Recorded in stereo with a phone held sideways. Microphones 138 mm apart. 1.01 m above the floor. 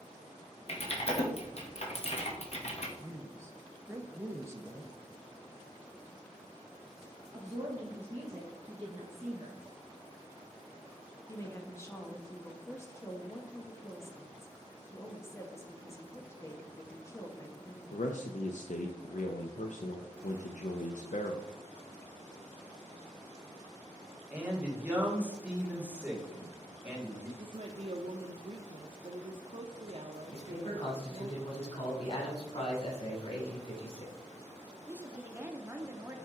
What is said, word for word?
Great news, man. Absorbed in his music, he did not see her. He may have been shown that he will first kill one hundred Philistines. He only said this because he hoped David would be killed by the people. The rest of the estate, real and personal, went to Julius Barrow. And the young Stephen Sigmund. And this might be a woman's weakness, but it is closely allied. His paper constituted what is called the Adams Prize Essay for eighteen fifty-six. This is the end of London Order.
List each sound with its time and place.
0.7 s typing on a keyboard: 50° left (ahead or behind), 1.3 m
3.0 s a man speaking: 20° right (ahead or behind), 0.6 m
7.3 s a woman speaking: 20° right (ahead or behind), 1.1 m
11.3 s a woman speaking: 20° left (ahead or behind), 1.0 m
17.9 s a man speaking: 70° left (ahead or behind), 0.5 m
24.3 s a man speaking: 15° right (ahead or behind), 2 m
27.4 s a woman speaking: 55° right (ahead or behind), 0.5 m
30.3 s a man speaking: 45° left (ahead or behind), 3 m
34.9 s a woman speaking: 15° right (ahead or behind), 0.7 m